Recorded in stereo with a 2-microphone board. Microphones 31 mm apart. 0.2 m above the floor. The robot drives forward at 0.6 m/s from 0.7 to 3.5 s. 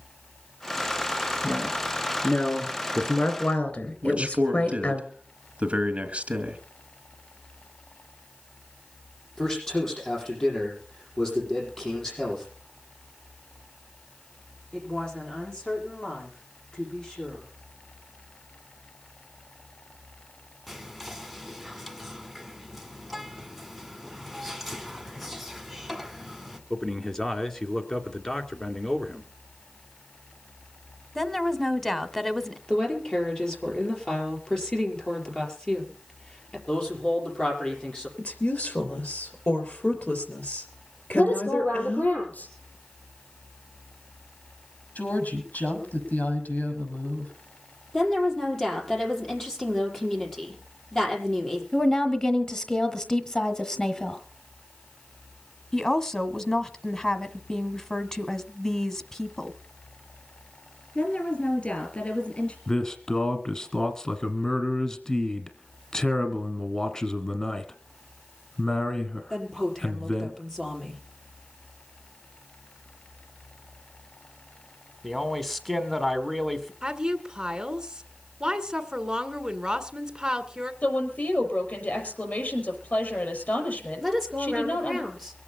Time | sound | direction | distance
1.4 | a woman speaking | 55° left (ahead or behind) | 2.5 m
4.0 | a man speaking | 45° right (ahead or behind) | 2 m
9.4 | a man speaking | 25° left (ahead or behind) | 7.5 m
14.7 | a woman speaking | 30° left (ahead or behind) | 9 m
20.7 | whispering | centre (ahead or behind) | 2 m
26.7 | a man speaking | 20° left (ahead or behind) | 2.5 m
31.1 | a woman speaking | 10° left (ahead or behind) | 1.0 m
32.7 | a woman speaking | 30° left (ahead or behind) | 4.5 m
36.7 | a man speaking | 35° left (ahead or behind) | 7.5 m
38.2 | a woman speaking | 65° left (ahead or behind) | 3.5 m
41.1 | a woman speaking | 70° left (ahead or behind) | 6 m
45.0 | a woman speaking | 80° left | 6.5 m
47.9 | a woman speaking | 20° left (ahead or behind) | 5.5 m
51.7 | a woman speaking | 25° left (ahead or behind) | 1.3 m
55.7 | a woman speaking | 20° left (ahead or behind) | 1.1 m
61.0 | a woman speaking | 45° left (ahead or behind) | 2.5 m
62.7 | a man speaking | 25° left (ahead or behind) | 1.1 m
69.3 | a woman speaking | 15° left (ahead or behind) | 5 m
75.0 | a man speaking | 5° left (ahead or behind) | 1.3 m
76.8 | a woman speaking | 20° right (ahead or behind) | 2 m
80.8 | a woman speaking | 70° left (ahead or behind) | 5.5 m
84.0 | a woman speaking | 10° left (ahead or behind) | 4.5 m